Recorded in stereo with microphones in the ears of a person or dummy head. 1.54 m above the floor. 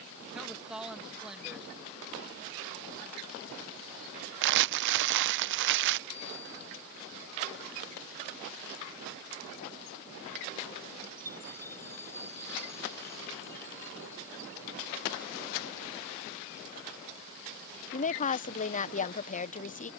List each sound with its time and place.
0.3 s a woman speaking: 5° right (ahead or behind)
4.4 s crumpling: 60° right (ahead or behind)
6.1 s a bicycle bell: 85° left
11.2 s a chime: 15° left (ahead or behind)
17.9 s a woman speaking: 40° left (ahead or behind)